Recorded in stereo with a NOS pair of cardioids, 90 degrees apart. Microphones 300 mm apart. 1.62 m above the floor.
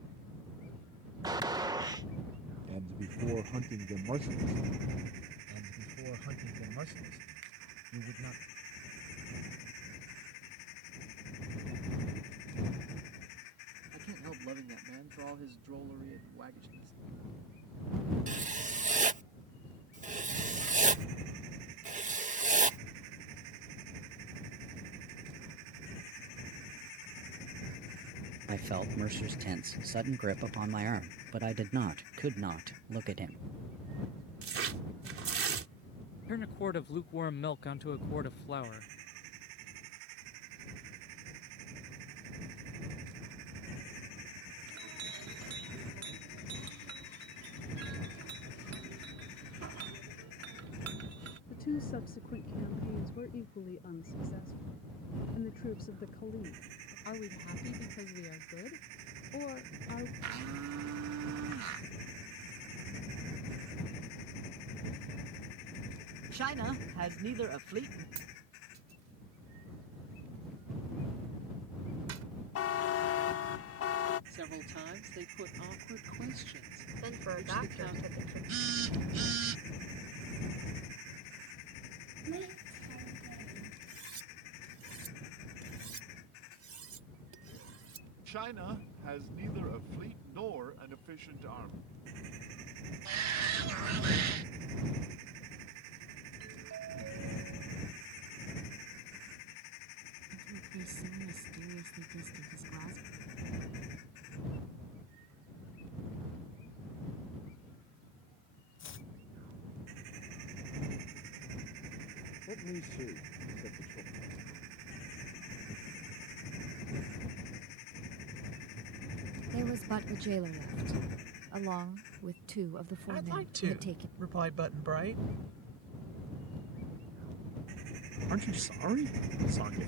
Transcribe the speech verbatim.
And before hunting the Muslims, and before hunting the Muslims, you would not. I can't help loving that man for all his drollery and waggishness. I felt Mercer's tense, sudden grip upon my arm, but I did not, could not, look at him. Turn a quart of lukewarm milk onto a quart of flour. The two subsequent campaigns were equally unsuccessful, and the troops of the Khalid. Are we happy because we are good? Or are we... China has neither a fleet... Several times they put awkward questions. Then for a doctor to the China has neither a fleet nor an efficient army. It would be so mysteriously distant as Glasgow. Let me see, said the troll. There was but a jailer left, along with two of the four I'd men like to, who had taken. Replied Button Bright. Aren't you sorry? Sonya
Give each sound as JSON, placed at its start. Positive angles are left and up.
{"t": 1.2, "sound": "a gunshot", "azimuth_deg": -15}
{"t": 2.7, "sound": "a man speaking", "azimuth_deg": -20}
{"t": 5.5, "sound": "a man speaking", "azimuth_deg": -55}
{"t": 7.4, "sound": "a finger snap", "azimuth_deg": -40}
{"t": 13.9, "sound": "a man speaking", "azimuth_deg": -55}
{"t": 18.3, "sound": "writing", "azimuth_deg": -25}
{"t": 28.5, "sound": "a man speaking", "azimuth_deg": -30}
{"t": 34.4, "sound": "tearing paper", "azimuth_deg": -45}
{"t": 36.3, "sound": "a man speaking", "azimuth_deg": 35}
{"t": 44.7, "sound": "a clink", "azimuth_deg": -55}
{"t": 51.5, "sound": "a woman speaking", "azimuth_deg": 30}
{"t": 57.0, "sound": "a woman speaking", "azimuth_deg": 35}
{"t": 60.2, "sound": "a blender", "azimuth_deg": -70}
{"t": 66.3, "sound": "a man speaking", "azimuth_deg": -60}
{"t": 68.2, "sound": "a dropped coin", "azimuth_deg": -65}
{"t": 72.5, "sound": "a buzzer", "azimuth_deg": 50}
{"t": 74.3, "sound": "a woman speaking", "azimuth_deg": -45}
{"t": 77.0, "sound": "a woman speaking", "azimuth_deg": -55}
{"t": 78.5, "sound": "a phone buzzing", "azimuth_deg": -60}
{"t": 82.3, "sound": "a child speaking", "azimuth_deg": -45}
{"t": 83.8, "sound": "cutlery clinking", "azimuth_deg": -50}
{"t": 88.3, "sound": "a man speaking", "azimuth_deg": -70}
{"t": 93.0, "sound": "a shout", "azimuth_deg": -65}
{"t": 96.4, "sound": "a doorbell", "azimuth_deg": -60}
{"t": 100.3, "sound": "a woman speaking", "azimuth_deg": -60}
{"t": 108.8, "sound": "chopping", "azimuth_deg": 45}
{"t": 112.5, "sound": "a man speaking", "azimuth_deg": 25}
{"t": 119.5, "sound": "a woman speaking", "azimuth_deg": -65}
{"t": 123.1, "sound": "a woman speaking", "azimuth_deg": -50}
{"t": 128.3, "sound": "a man speaking", "azimuth_deg": -45}